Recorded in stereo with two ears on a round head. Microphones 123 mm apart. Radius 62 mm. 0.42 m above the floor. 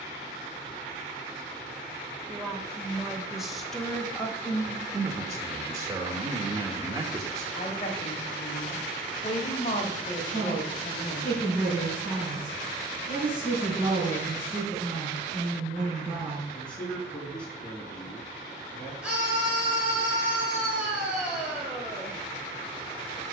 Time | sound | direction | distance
2.3 | a woman speaking | 25° right (ahead or behind) | 1.2 m
4.9 | a man speaking | 25° right (ahead or behind) | 1.0 m
7.5 | a woman speaking | 35° left (ahead or behind) | 1.4 m
10.3 | a woman speaking | 30° right (ahead or behind) | 4 m
16.5 | a man speaking | 5° left (ahead or behind) | 3.5 m
19.0 | a scream | 10° right (ahead or behind) | 1.7 m